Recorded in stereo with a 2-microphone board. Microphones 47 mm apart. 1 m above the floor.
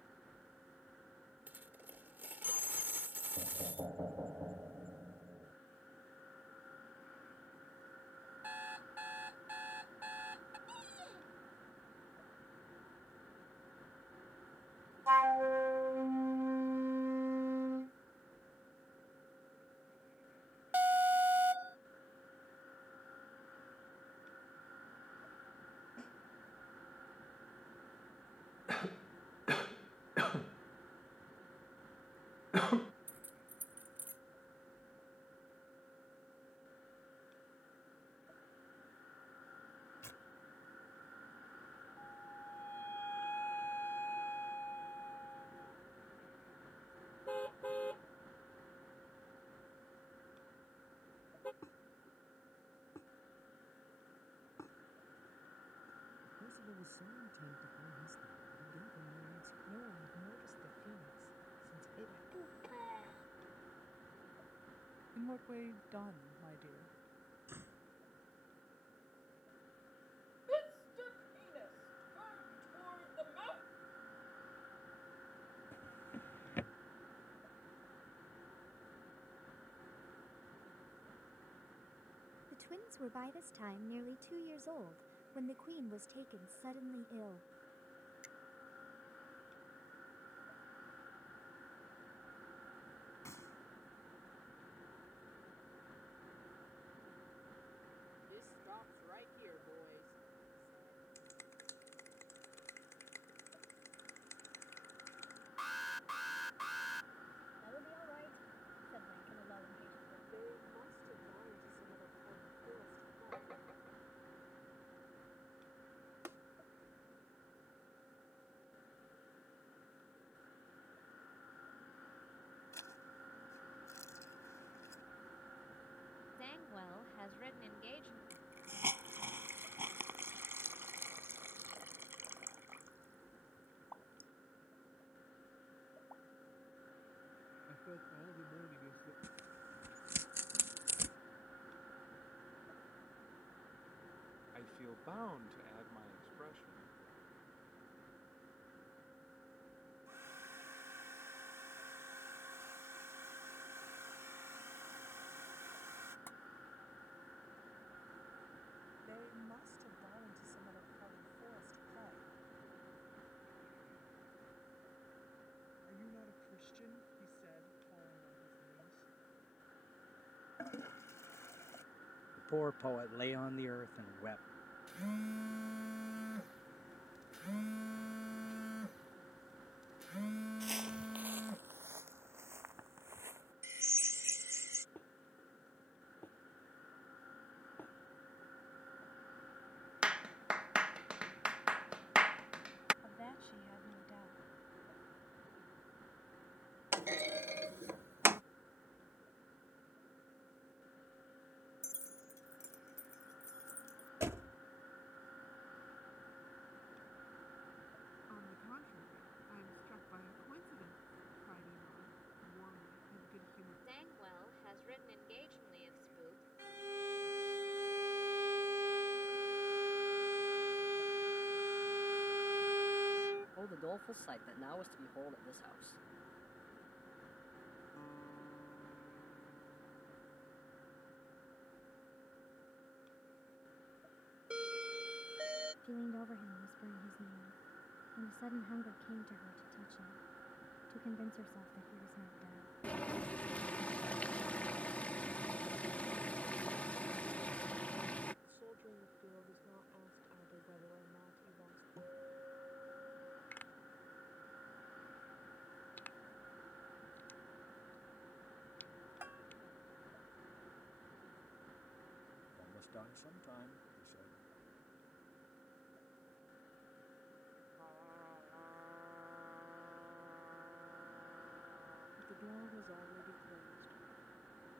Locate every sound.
1.5 s a dropped coin: 45° right (ahead or behind)
3.4 s knocking: 55° right (ahead or behind)
8.4 s an alarm clock: 40° right (ahead or behind)
10.7 s a cupboard door: 25° right (ahead or behind)
15.1 s a flute: 55° right (ahead or behind)
20.7 s an alarm: 45° right (ahead or behind)
26.0 s a snare drum: 20° left (ahead or behind)
28.7 s a cough: 10° left (ahead or behind)
33.1 s keys jangling: 45° right (ahead or behind)
40.0 s tearing paper: 70° left (ahead or behind)
42.0 s a flute: 45° left (ahead or behind)
47.3 s a car horn: 30° left (ahead or behind)
51.6 s dishes clattering: 90° left
56.2 s a man speaking: 60° right (ahead or behind)
59.7 s a woman speaking: 10° right (ahead or behind)
62.3 s a child speaking: 20° right (ahead or behind)
65.2 s a woman speaking: 45° right (ahead or behind)
67.5 s a door slam: 55° right (ahead or behind)
70.5 s a shout: 5° right (ahead or behind)
75.7 s a drawer: 45° left (ahead or behind)
82.5 s a woman speaking: 60° right (ahead or behind)
88.2 s a finger snap: 20° right (ahead or behind)
93.2 s a gunshot: 80° left
98.3 s a woman speaking: 70° right (ahead or behind)
101.2 s a finger snap: 75° left (ahead or behind)
105.6 s an alarm: centre (ahead or behind)
107.6 s a woman speaking: 40° left (ahead or behind)
110.3 s a woman speaking: 70° right (ahead or behind)
113.3 s tapping: 10° right (ahead or behind)
116.2 s tapping: 65° right (ahead or behind)
122.7 s a zipper: 85° left
126.4 s a woman speaking: 30° left (ahead or behind)
128.3 s a hiss: 55° right (ahead or behind)
133.9 s a pop: 50° left (ahead or behind)
137.7 s a man speaking: 35° left (ahead or behind)
139.2 s tearing paper: 60° right (ahead or behind)
144.5 s a man speaking: 15° right (ahead or behind)
150.1 s a hair dryer: 70° right (ahead or behind)
156.3 s tapping: 50° left (ahead or behind)
159.0 s a woman speaking: 75° right (ahead or behind)
165.9 s a woman speaking: 15° left (ahead or behind)
170.6 s a toilet flushing: 80° left
172.4 s a man speaking: 70° left (ahead or behind)
174.9 s a phone buzzing: 10° right (ahead or behind)
180.6 s footsteps: 5° left (ahead or behind); by 183.5 s 70° right (ahead or behind)
183.6 s a drill: 80° right
184.9 s dishes clattering: 45° left (ahead or behind)
190.0 s a clap: 20° right (ahead or behind)
193.0 s a woman speaking: 30° left (ahead or behind)
196.9 s a clunk: 55° right (ahead or behind)
201.8 s keys jangling: 70° left (ahead or behind)
204.2 s a door slam: 75° right (ahead or behind)
208.3 s a woman speaking: 35° left (ahead or behind)
213.8 s a woman speaking: 20° right (ahead or behind)
216.6 s a violin: 60° right (ahead or behind)
223.6 s a man speaking: 35° left (ahead or behind)
228.0 s a guitar: 75° left (ahead or behind)
234.5 s a doorbell: 25° right (ahead or behind)
235.8 s a woman speaking: 25° left (ahead or behind)
242.8 s boiling: 30° left (ahead or behind)
248.4 s a woman speaking: 45° right (ahead or behind)
252.0 s a guitar: 80° right
253.5 s a pop: 45° left (ahead or behind)
259.2 s a bell: 50° right (ahead or behind)
262.5 s a man speaking: 70° left (ahead or behind)
267.8 s a trumpet: 50° right (ahead or behind)
272.2 s a woman speaking: 55° right (ahead or behind)